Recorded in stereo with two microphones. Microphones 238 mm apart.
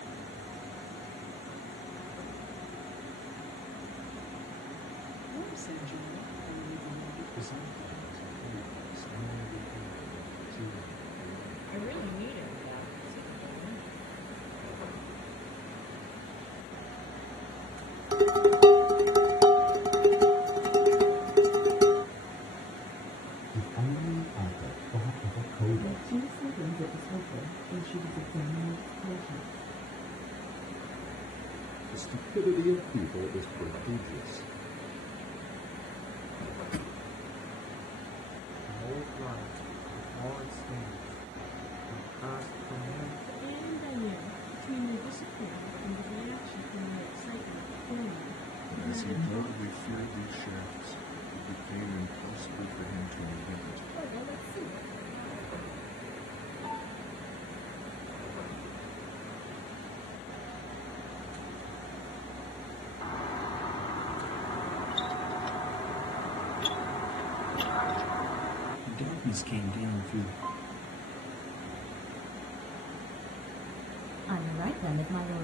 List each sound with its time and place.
5.3 s a woman speaking: 25° left (ahead or behind), 1.5 m
7.3 s a man speaking: 40° left (ahead or behind), 5.5 m
11.7 s a woman speaking: 40° left (ahead or behind), 4 m
18.1 s dishes clattering: 15° right (ahead or behind), 0.7 m
23.5 s a man speaking: 15° left (ahead or behind), 3 m
25.8 s a woman speaking: 5° left (ahead or behind), 6.5 m
31.9 s a man speaking: 10° left (ahead or behind), 1.3 m
36.4 s a drawer: 40° left (ahead or behind), 4 m
38.7 s a man speaking: 10° left (ahead or behind), 9 m
43.3 s a woman speaking: 55° left (ahead or behind), 2.5 m
48.7 s a man speaking: 50° left (ahead or behind), 2.5 m
53.9 s a man speaking: 40° left (ahead or behind), 4.5 m
56.6 s a piano: 20° right (ahead or behind), 2 m
63.0 s a doorbell: 20° left (ahead or behind), 1.7 m
68.9 s a man speaking: 30° left (ahead or behind), 1.8 m
70.4 s a piano: 5° left (ahead or behind), 10 m
74.3 s a woman speaking: 25° right (ahead or behind), 1.1 m